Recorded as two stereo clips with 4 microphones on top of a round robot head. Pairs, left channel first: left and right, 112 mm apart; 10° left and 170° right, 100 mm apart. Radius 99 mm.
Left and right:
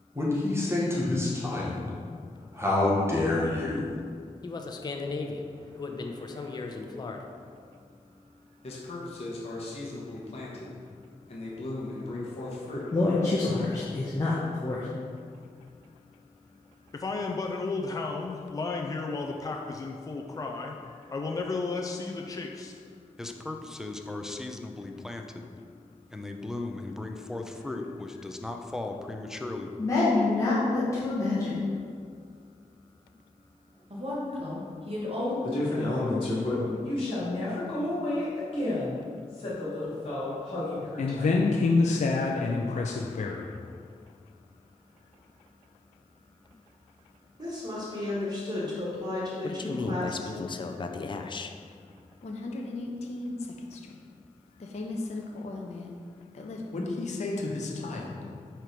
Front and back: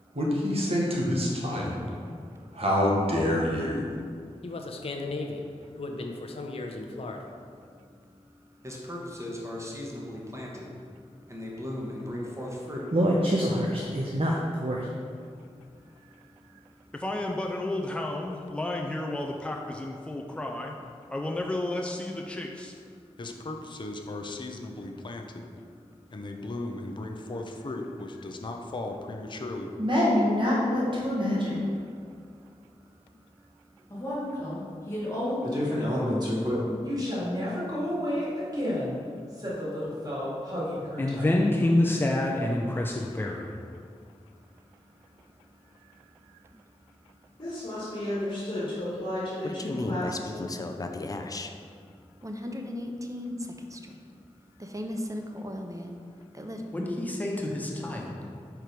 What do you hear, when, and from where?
0.1 s a man speaking: 160° right, 1.1 m
4.4 s a man speaking: 35° left, 0.7 m
8.6 s a man speaking: 125° left, 1.1 m
12.9 s a man speaking: 160° left, 0.5 m
16.9 s a man speaking: 80° left, 0.5 m
23.2 s a man speaking: 5° right, 0.6 m
29.8 s a woman speaking: 155° left, 1.5 m
33.9 s a woman speaking: 60° right, 1.7 m
35.4 s a man speaking: 140° left, 2.0 m
36.8 s a woman speaking: 135° left, 2 m
41.0 s a man speaking: 80° left, 0.5 m
47.4 s a woman speaking: 50° right, 1.4 m
49.4 s a man speaking: 55° left, 0.6 m
52.2 s a woman speaking: 130° left, 0.6 m
56.7 s a man speaking: 85° left, 1.1 m